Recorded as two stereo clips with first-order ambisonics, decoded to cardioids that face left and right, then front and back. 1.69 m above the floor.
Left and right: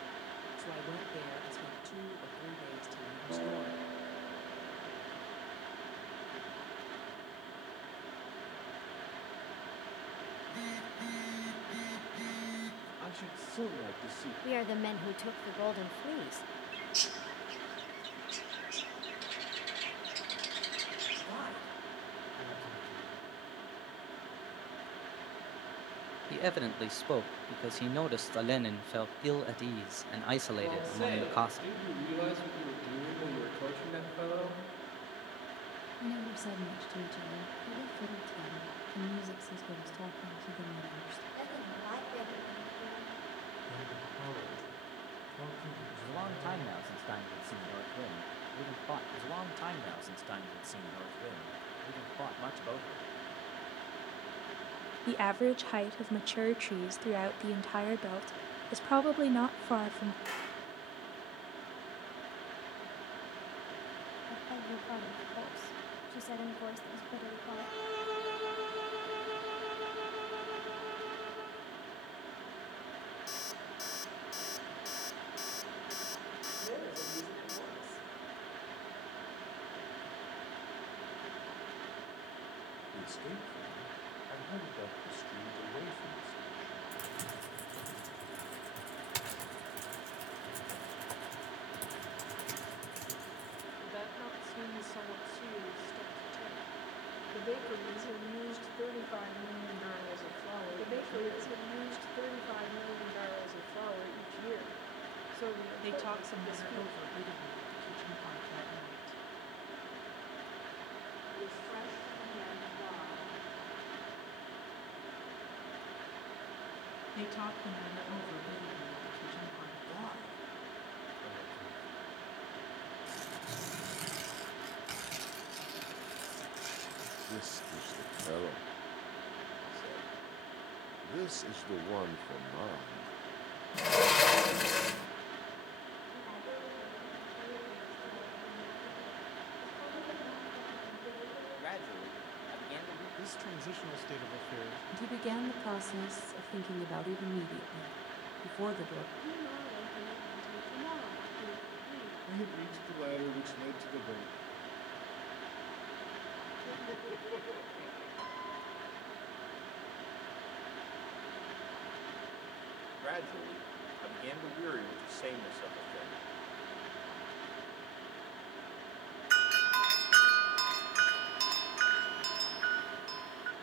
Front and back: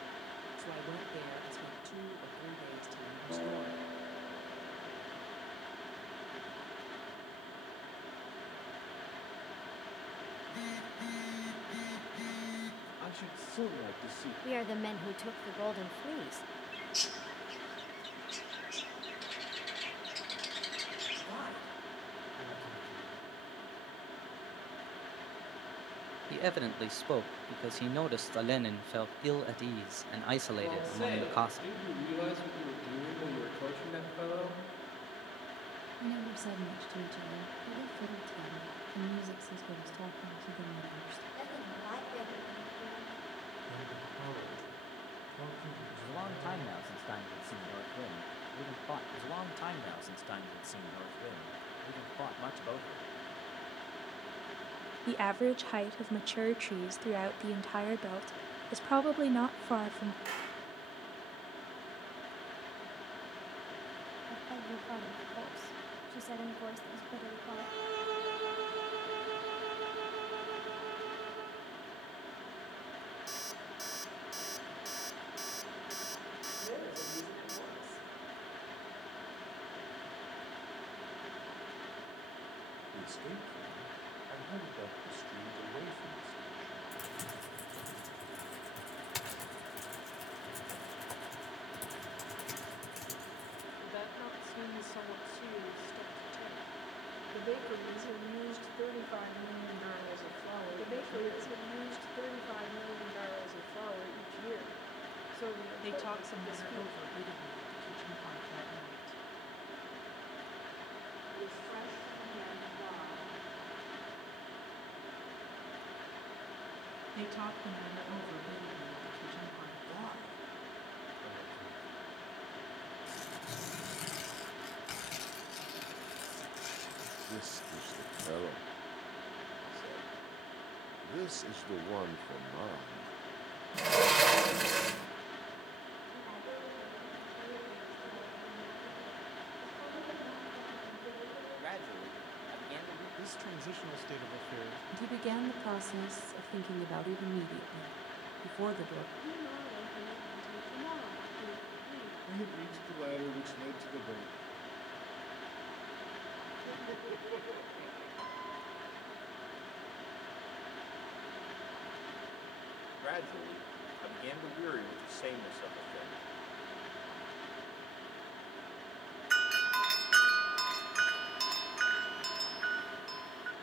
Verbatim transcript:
So I went there and spent two or three days telling her story. I should so like to see. We are the men who took the golden fleece. He evidently spoke because he noticed Olenin felt ill at ease and isolated well, among say, the Cossacks. Did you realize what you were doing when you were torturing that fellow? We never said much to each other, but we fiddled together. The music sister was talking to the members. It was a long time now since Diamond had seen North Wind. We haven't thought. It was a long time now since Diamond had seen North Wind. We haven't thought much about her. The average height of mature trees throughout the entire belt is probably not far from. I beg your pardon, of course, she said in a voice that was bitterly quiet. Escape from it and headed up the street away from the station. That not seems somewhat serious step to take. The bakeries have used thirty-five million barrels of flour. The bakeries have used thirty-five million barrels of flour each year. So they talk some this over reading at the kitchen park that night. It was fresh and raw. They talked the matter over bitterly at the kitchen park. Why? This is the fellow, he said. This is the one for Mom. Gradually, I began to read this transitional state of affairs. And he began the process of thinking about it immediately, before the door. I had reached the ladder which led to the boat. Gradually, I began to weary with the sameness of the thing.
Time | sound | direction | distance
0.6 | a woman speaking | 150° right | 1.7 m
3.3 | a guitar | 105° right | 8 m
10.3 | a phone buzzing | 75° right | 4.5 m
13.0 | a man speaking | 15° right | 1.9 m
14.4 | a woman speaking | 85° left | 0.5 m
16.7 | a bird | 90° right | 1.9 m
21.3 | a man speaking | 115° right | 8 m
26.3 | a man speaking | 140° right | 0.6 m
30.6 | a man speaking | 80° right | 7.5 m
36.0 | a woman speaking | 165° left | 2 m
41.3 | a woman speaking | 95° right | 6.5 m
43.7 | a man speaking | 160° right | 7.5 m
46.0 | a man speaking | 70° right | 0.9 m
49.1 | a man speaking | 40° right | 1.0 m
55.1 | a woman speaking | 120° right | 0.5 m
60.2 | a clap | 175° right | 4 m
64.3 | a woman speaking | 110° left | 1.8 m
67.5 | a violin | 170° right | 3 m
73.3 | an alarm clock | 110° left | 1.4 m
76.6 | a woman speaking | 130° right | 6.5 m
82.9 | a man speaking | 130° left | 2.5 m
86.9 | typing on a keyboard | 90° right | 6 m
93.8 | a woman speaking | 5° right | 2.5 m
97.3 | a woman speaking | 175° left | 3 m
100.8 | a woman speaking | 90° right | 1.5 m
105.8 | a woman speaking | 75° right | 2.5 m
111.3 | a woman speaking | 150° right | 4.5 m
117.2 | a woman speaking | 135° left | 3.5 m
119.9 | a man speaking | 145° right | 4 m
123.1 | tearing paper | 55° right | 3 m
127.3 | a man speaking | 130° right | 0.7 m
133.7 | a sliding door | 145° left | 1.5 m
136.1 | a woman speaking | 135° right | 9 m
141.6 | a man speaking | 130° left | 1.6 m
143.2 | a man speaking | 145° right | 0.9 m
144.9 | a woman speaking | 165° right | 1.3 m
149.2 | a woman speaking | 65° right | 4 m
152.3 | a man speaking | 105° right | 1.9 m
156.6 | laughter | 175° left | 2 m
158.2 | a piano | 115° right | 6.5 m
163.0 | a man speaking | 40° right | 2.5 m
169.3 | a doorbell | 110° right | 0.9 m